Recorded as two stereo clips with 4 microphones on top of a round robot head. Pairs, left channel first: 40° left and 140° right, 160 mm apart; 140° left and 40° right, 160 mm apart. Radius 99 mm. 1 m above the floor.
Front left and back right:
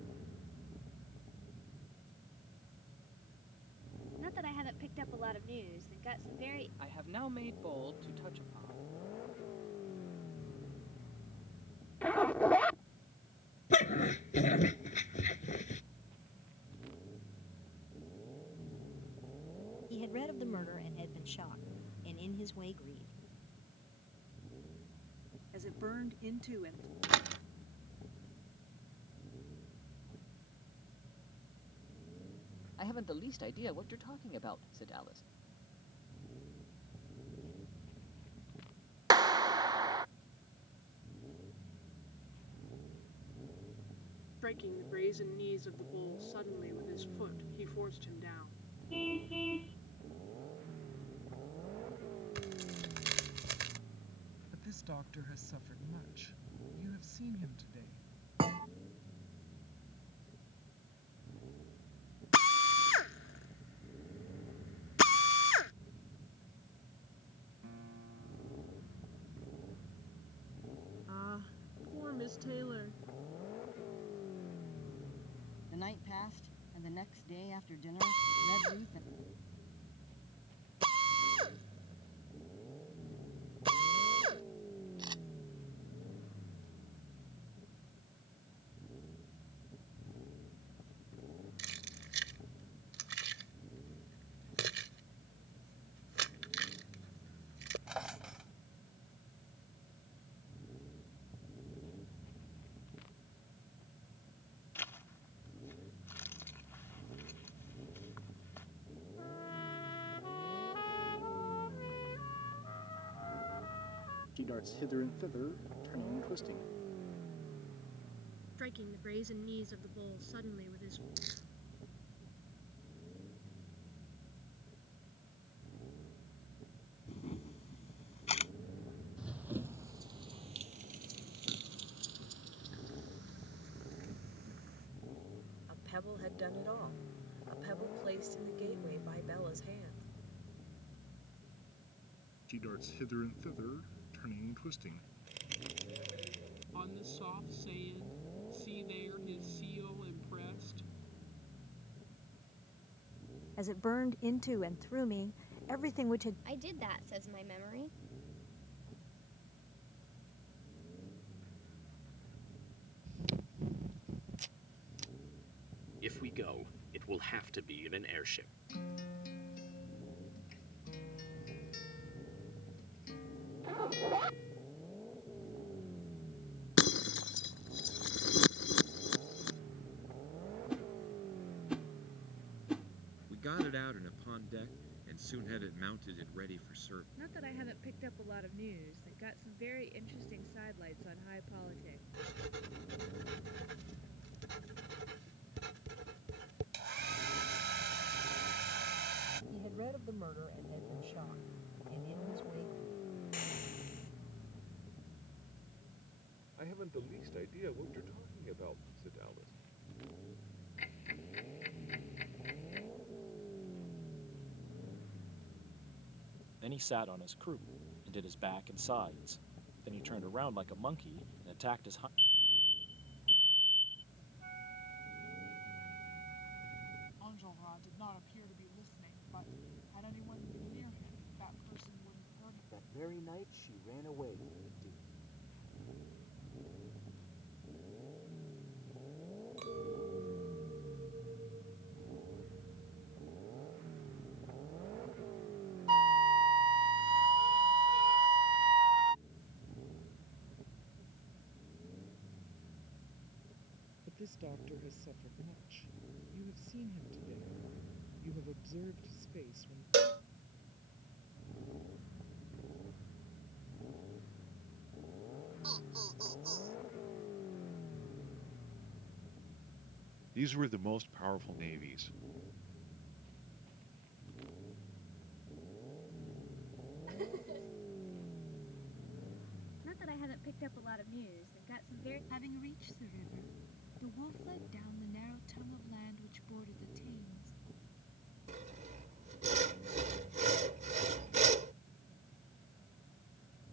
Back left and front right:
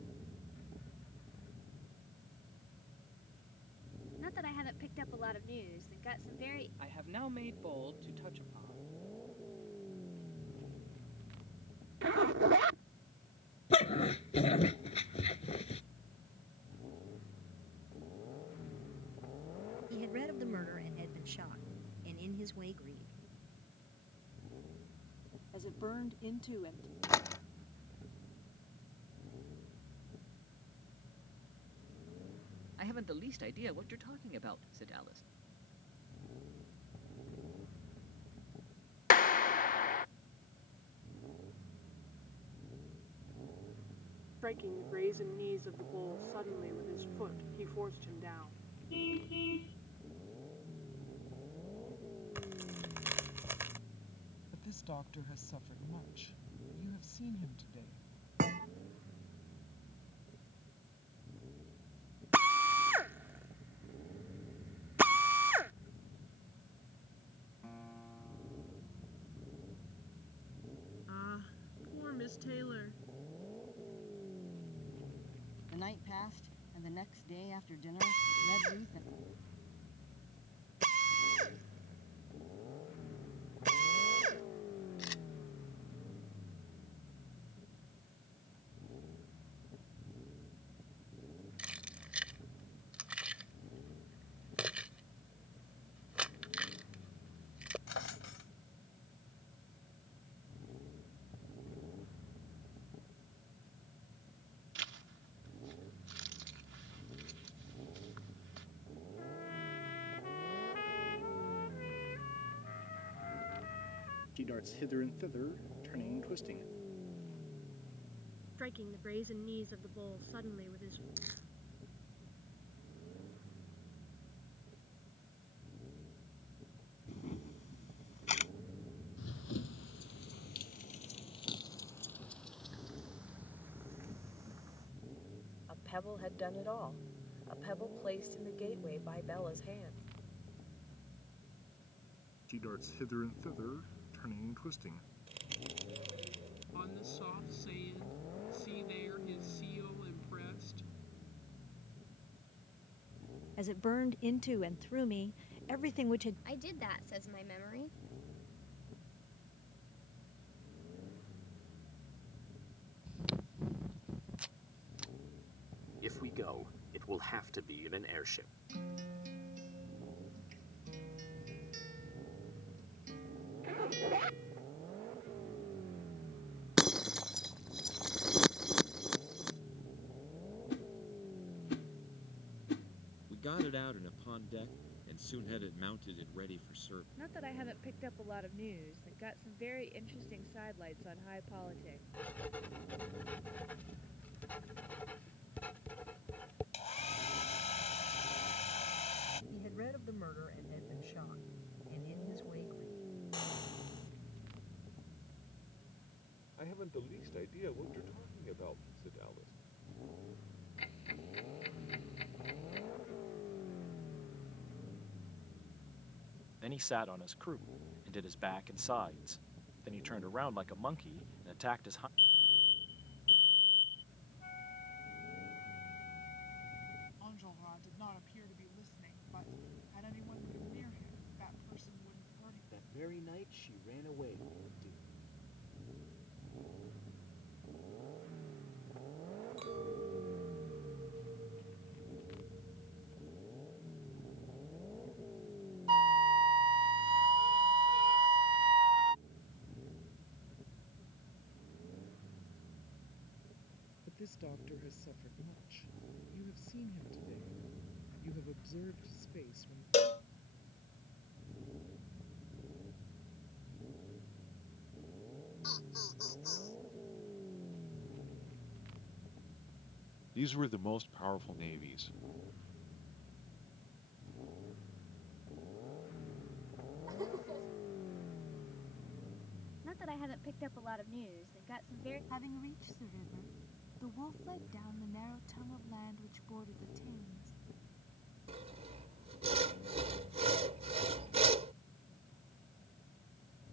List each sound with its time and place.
4.2 s a woman speaking: 175° left
6.8 s a man speaking: 85° right
12.0 s a zipper: 45° right
13.7 s a dog barking: 85° left
19.9 s a woman speaking: 15° right
25.5 s a woman speaking: 160° right
27.0 s a door slam: 145° right
32.8 s a man speaking: 25° right
39.1 s a clap: 155° left
44.4 s a woman speaking: 40° left
48.9 s a car horn: 125° left
52.4 s tearing paper: 115° right
54.5 s a woman speaking: 165° right
58.4 s a thud: 85° right
62.3 s a drill: 40° left
67.6 s a guitar: 135° right
71.1 s a woman speaking: 150° left
75.7 s a man speaking: 90° left
78.0 s a drill: 80° right
85.0 s a camera shutter: 155° left
91.6 s keys jangling: 120° right
97.9 s a drawer: 135° left
104.8 s a zipper: 40° right
109.2 s a trumpet: 100° left
114.4 s a man speaking: 100° left
118.6 s a woman speaking: 120° right
121.2 s crumpling: 115° right
127.1 s a camera shutter: 90° left
129.2 s running footsteps: 135° left; by 134.9 s 110° right
135.7 s a woman speaking: 135° right
142.5 s a man speaking: 65° left
145.3 s a bell: 95° right
146.7 s a woman speaking: 165° left
153.6 s a woman speaking: 110° left
156.4 s a woman speaking: 175° left
163.1 s chewing: 120° right
166.0 s a man speaking: 110° right
168.7 s a guitar: straight ahead
173.6 s a zipper: 80° right
176.8 s breaking glass: 50° left
180.7 s a whoosh: 135° left
183.3 s a man speaking: 160° right
187.2 s a woman speaking: 120° right
192.1 s writing: 140° right
196.7 s a hair dryer: 165° right
199.5 s a woman speaking: 160° left
203.3 s frying: 75° left
206.6 s a man speaking: 175° right
210.8 s ticking: 85° left
216.6 s a man speaking: 120° right
222.2 s a fire alarm: 120° left
224.4 s a flute: 175° right
227.2 s a woman speaking: 95° left
232.7 s a man speaking: 110° left
239.6 s a clink: 95° right
245.9 s a flute: 90° right
254.1 s a woman speaking: 175° left
259.9 s a cowbell: 165° right
265.6 s laughter: 160° left
270.4 s a man speaking: 165° right
277.1 s laughter: 110° right
279.8 s a woman speaking: 50° left
282.3 s a woman speaking: 70° left
288.5 s sawing: 95° right